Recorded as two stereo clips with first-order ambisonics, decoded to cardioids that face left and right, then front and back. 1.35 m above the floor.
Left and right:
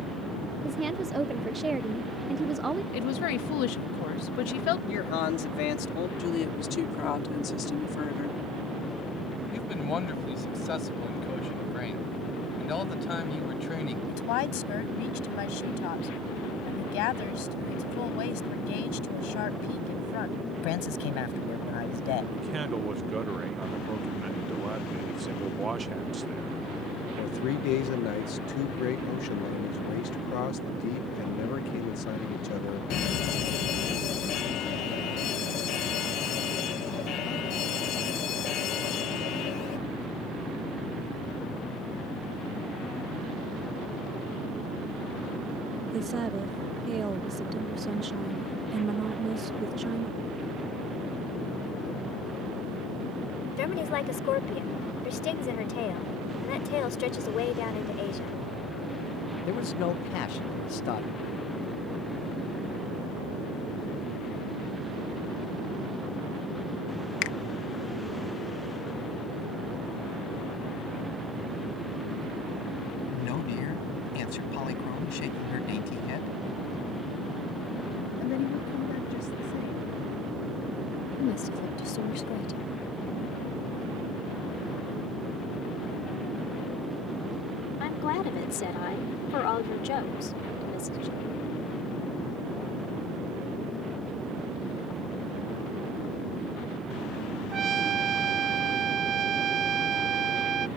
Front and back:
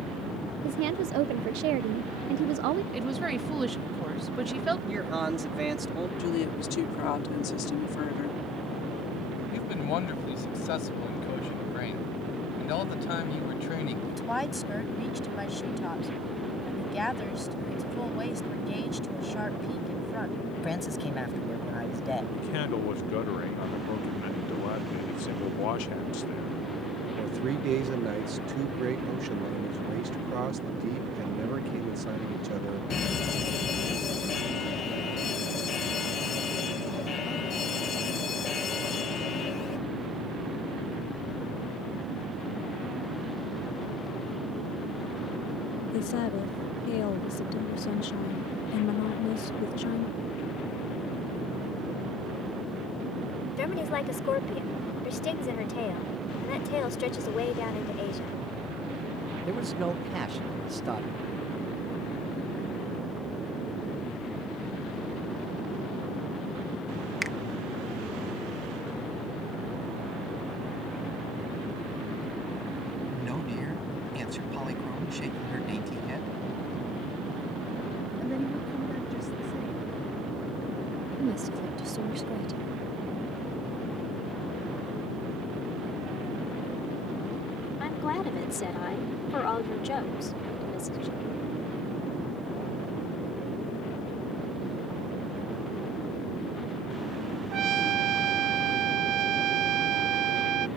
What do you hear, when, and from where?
0.6 s a woman speaking: 165° right
2.9 s a woman speaking: 105° left
4.9 s a man speaking: 105° left
6.2 s a woman speaking: 35° left
9.5 s a man speaking: 25° left
14.1 s a woman speaking: 80° left
20.6 s a man speaking: 75° left
22.3 s a man speaking: 20° right
27.2 s a man speaking: 125° left
32.9 s a fire alarm: 55° left
45.9 s a woman speaking: 25° right
53.6 s a woman speaking: 50° left
59.5 s a man speaking: 110° left
67.2 s a finger snap: 85° left
73.1 s a man speaking: 95° left
78.2 s a woman speaking: 90° left
81.2 s a woman speaking: 115° left
87.8 s a woman speaking: 65° left
97.5 s a trumpet: 140° right